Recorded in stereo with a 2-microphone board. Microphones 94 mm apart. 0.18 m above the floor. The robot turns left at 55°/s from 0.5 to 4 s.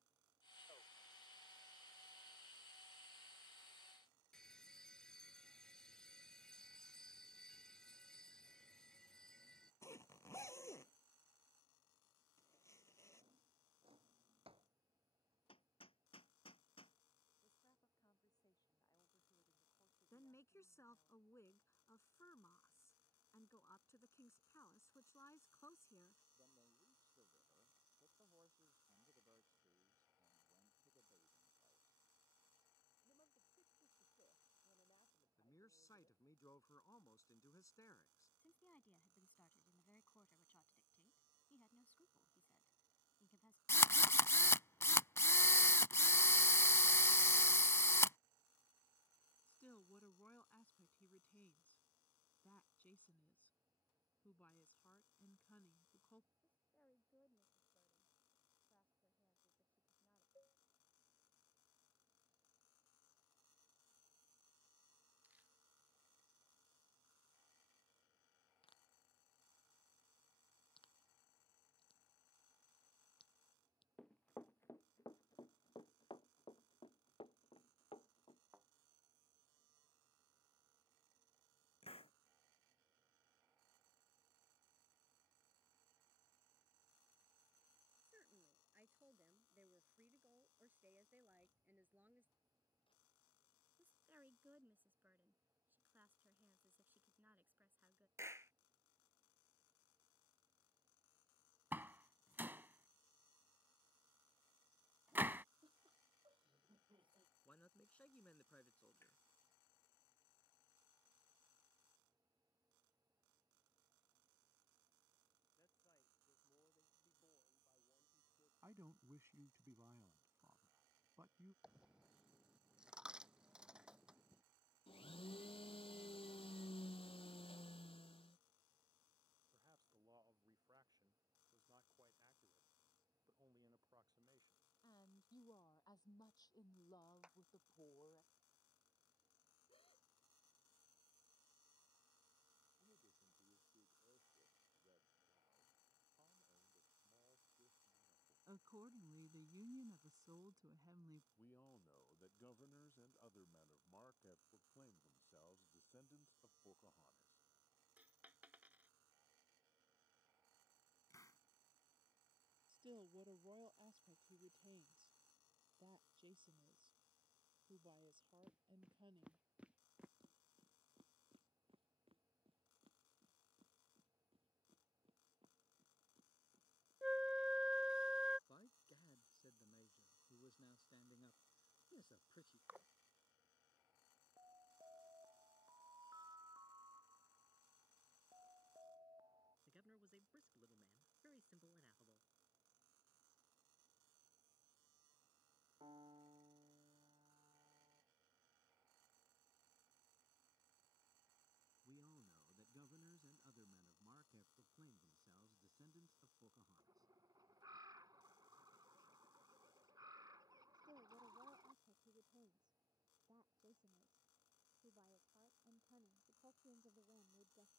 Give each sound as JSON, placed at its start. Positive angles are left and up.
{"t": 4.3, "sound": "a bell", "side_deg": 5}
{"t": 9.8, "sound": "a zipper", "side_deg": 30}
{"t": 13.2, "sound": "a drawer", "side_deg": -80}
{"t": 15.5, "sound": "hammering", "side_deg": 75}
{"t": 17.4, "sound": "a woman speaking", "side_deg": 40}
{"t": 20.1, "sound": "a woman speaking", "side_deg": 30}
{"t": 26.4, "sound": "a man speaking", "side_deg": -40}
{"t": 33.0, "sound": "a woman speaking", "side_deg": 70}
{"t": 35.4, "sound": "a man speaking", "side_deg": 35}
{"t": 38.4, "sound": "a woman speaking", "side_deg": 15}
{"t": 43.7, "sound": "a drill", "side_deg": 30}
{"t": 49.5, "sound": "a woman speaking", "side_deg": 15}
{"t": 56.4, "sound": "a woman speaking", "side_deg": 15}
{"t": 60.4, "sound": "a cowbell", "side_deg": 35}
{"t": 65.2, "sound": "crumpling", "side_deg": -15}
{"t": 68.6, "sound": "a pop", "side_deg": 70}
{"t": 74.0, "sound": "running footsteps", "side_deg": 5}
{"t": 78.5, "sound": "a thud", "side_deg": -20}
{"t": 81.8, "sound": "a hiss", "side_deg": 85}
{"t": 88.0, "sound": "a woman speaking", "side_deg": -20}
{"t": 91.3, "sound": "keys jangling", "side_deg": 65}
{"t": 93.8, "sound": "a woman speaking", "side_deg": -20}
{"t": 98.2, "sound": "a clap", "side_deg": -30}
{"t": 101.7, "sound": "a door slam", "side_deg": -20}
{"t": 105.6, "sound": "laughter", "side_deg": -60}
{"t": 107.5, "sound": "a man speaking", "side_deg": 15}
{"t": 109.0, "sound": "tapping", "side_deg": 25}
{"t": 115.6, "sound": "a man speaking", "side_deg": 35}
{"t": 118.6, "sound": "a man speaking", "side_deg": -30}
{"t": 121.6, "sound": "a dropped coin", "side_deg": -10}
{"t": 124.9, "sound": "a blender", "side_deg": 80}
{"t": 129.5, "sound": "a man speaking", "side_deg": -45}
{"t": 134.8, "sound": "a woman speaking", "side_deg": 45}
{"t": 137.2, "sound": "a clap", "side_deg": -10}
{"t": 139.7, "sound": "a gasp", "side_deg": 75}
{"t": 142.8, "sound": "a man speaking", "side_deg": -80}
{"t": 148.5, "sound": "a woman speaking", "side_deg": -45}
{"t": 151.4, "sound": "a man speaking", "side_deg": 20}
{"t": 158.0, "sound": "a dropped coin", "side_deg": -15}
{"t": 161.1, "sound": "a hiss", "side_deg": 35}
{"t": 162.7, "sound": "a woman speaking", "side_deg": -60}
{"t": 168.4, "sound": "footsteps", "side_deg": -10}
{"t": 170.2, "sound": "footsteps", "side_deg": -55}
{"t": 177.0, "sound": "a flute", "side_deg": -10}
{"t": 178.5, "sound": "a man speaking", "side_deg": 55}
{"t": 182.7, "sound": "a splash", "side_deg": -20}
{"t": 184.4, "sound": "an alarm", "side_deg": -45}
{"t": 189.7, "sound": "a man speaking", "side_deg": -10}
{"t": 195.8, "sound": "a piano", "side_deg": -80}
{"t": 201.8, "sound": "a man speaking", "side_deg": -45}
{"t": 206.8, "sound": "a bird", "side_deg": -45}
{"t": 210.7, "sound": "a woman speaking", "side_deg": -50}